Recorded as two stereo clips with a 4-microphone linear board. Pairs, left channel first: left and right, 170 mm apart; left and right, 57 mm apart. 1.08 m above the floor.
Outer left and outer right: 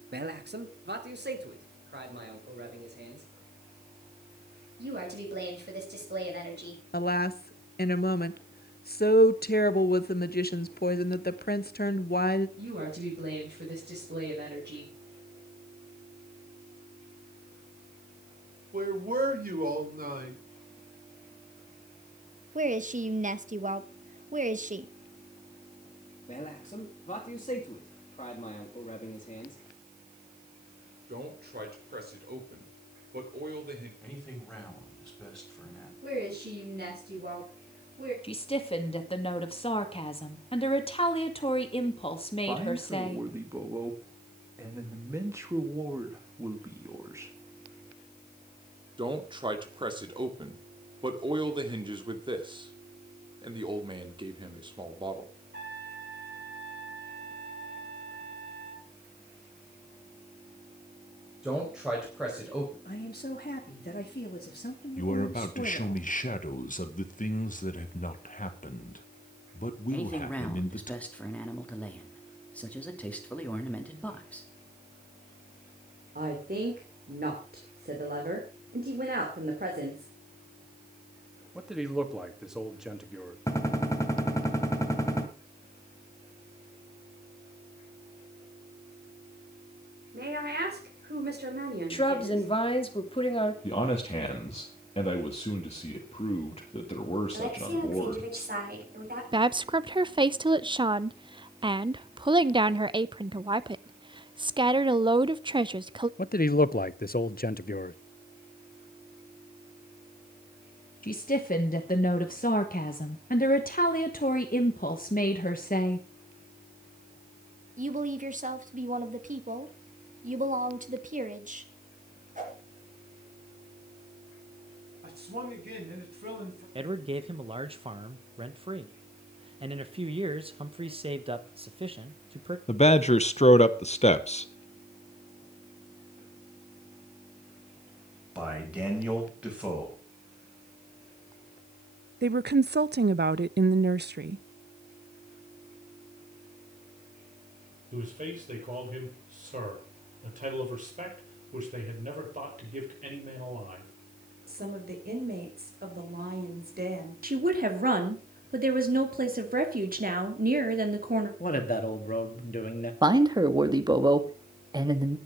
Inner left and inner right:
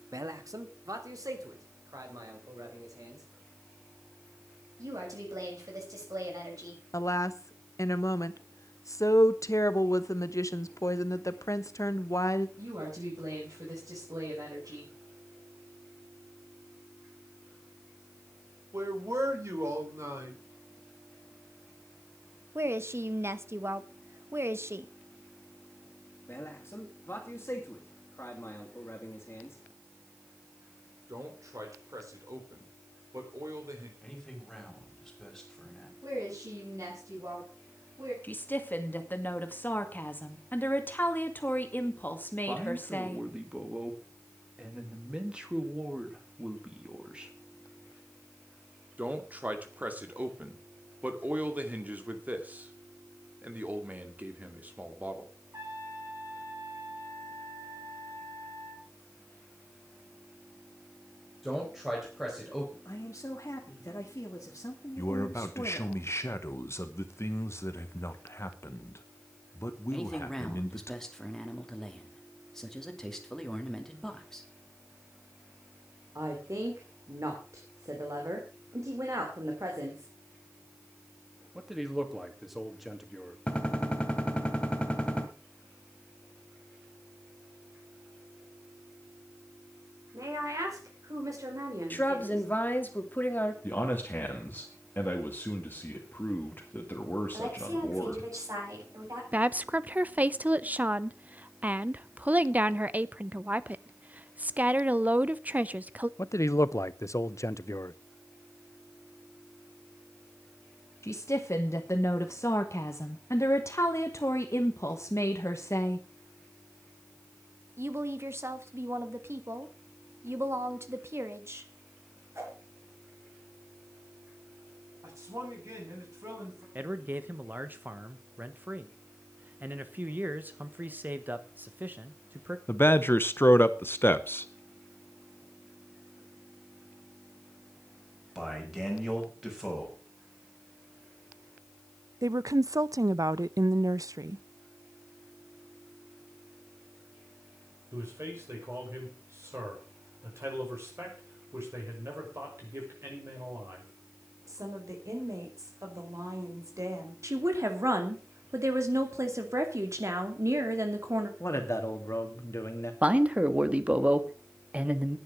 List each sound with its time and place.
0.1 s a man speaking: 75° right (ahead or behind), 1.3 m; by 3.2 s 85° right, 5.5 m
4.8 s a woman speaking: 85° right, 7 m
6.9 s a woman speaking: 65° left (ahead or behind), 1.0 m
12.6 s a woman speaking: 80° right, 6 m
18.7 s a man speaking: 60° right (ahead or behind), 3.5 m
22.6 s a woman speaking: 50° right (ahead or behind), 1.0 m
26.3 s a man speaking: 40° left (ahead or behind), 2.5 m
31.1 s a man speaking: 70° right (ahead or behind), 4.5 m
34.0 s a man speaking: 5° left (ahead or behind), 6 m
36.0 s a woman speaking: 70° right (ahead or behind), 6 m
38.2 s a woman speaking: 35° left (ahead or behind), 2 m
42.5 s a man speaking: 15° right (ahead or behind), 2 m
49.0 s a man speaking: 30° right (ahead or behind), 2 m
55.5 s a trumpet: 80° right, 3.5 m
61.4 s a man speaking: 5° right (ahead or behind), 4 m
62.9 s a man speaking: 60° left (ahead or behind), 1.9 m
65.0 s a man speaking: 50° left (ahead or behind), 1.2 m
69.9 s a man speaking: 10° left (ahead or behind), 2.5 m
76.2 s a woman speaking: 65° right (ahead or behind), 3 m
81.5 s a man speaking: 5° right (ahead or behind), 2.5 m
83.5 s a gunshot: 20° left (ahead or behind), 2 m
90.1 s a woman speaking: 75° right (ahead or behind), 5 m
91.9 s a woman speaking: 35° left (ahead or behind), 2.5 m
93.6 s a man speaking: 40° left (ahead or behind), 2 m
97.3 s a woman speaking: 70° right (ahead or behind), 8.5 m
99.3 s a woman speaking: 30° right (ahead or behind), 0.6 m
106.2 s a man speaking: 60° left (ahead or behind), 0.6 m
111.0 s a woman speaking: 55° left (ahead or behind), 1.2 m
117.8 s a woman speaking: 50° right (ahead or behind), 1.6 m
122.3 s a whoosh: 50° right (ahead or behind), 4.5 m
125.0 s a man speaking: 70° right (ahead or behind), 6.5 m
126.8 s a man speaking: 35° right (ahead or behind), 1.0 m
132.7 s a man speaking: 40° left (ahead or behind), 0.8 m
138.3 s a man speaking: 5° right (ahead or behind), 6 m
142.2 s a woman speaking: 80° right, 0.5 m
147.9 s a man speaking: 50° right (ahead or behind), 6 m
154.5 s a woman speaking: 70° right (ahead or behind), 4.5 m
157.2 s a woman speaking: 60° right (ahead or behind), 2.5 m
161.4 s a man speaking: 55° left (ahead or behind), 2.5 m
163.0 s a man speaking: 25° right (ahead or behind), 1.3 m